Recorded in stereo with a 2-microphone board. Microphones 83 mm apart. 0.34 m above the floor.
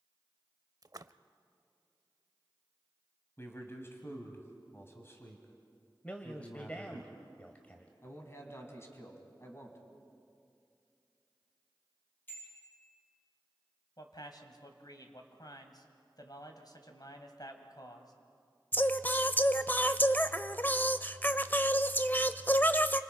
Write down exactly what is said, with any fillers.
We've reduced food, also sleep. Millions Moving be damned, rapidly. yelled Kennedy. I won't have Dantes killed. I won't. What passions, what greed, what crimes the knowledge of such a mind as that would cause. Jingle bells, jingle bells, jingle all the way. Oh, what fun it is to ride in a one-horse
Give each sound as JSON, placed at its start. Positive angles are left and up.
{"t": 0.8, "sound": "a splash", "side_deg": -50, "distance_m": 0.5}
{"t": 3.4, "sound": "a man speaking", "side_deg": 30, "distance_m": 1.9}
{"t": 6.0, "sound": "a man speaking", "side_deg": 15, "distance_m": 1.3}
{"t": 8.0, "sound": "a man speaking", "side_deg": 35, "distance_m": 3.5}
{"t": 12.3, "sound": "a bicycle bell", "side_deg": 25, "distance_m": 6.0}
{"t": 14.0, "sound": "a man speaking", "side_deg": 55, "distance_m": 2.0}
{"t": 18.7, "sound": "singing", "side_deg": 25, "distance_m": 0.7}